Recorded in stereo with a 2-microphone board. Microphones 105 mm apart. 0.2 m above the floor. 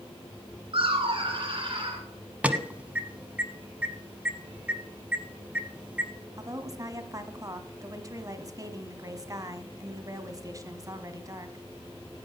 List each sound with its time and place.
0.7 s laughter: 55° right (ahead or behind), 2.0 m
2.4 s an alarm: 15° right (ahead or behind), 0.9 m
6.4 s a woman speaking: 35° right (ahead or behind), 1.2 m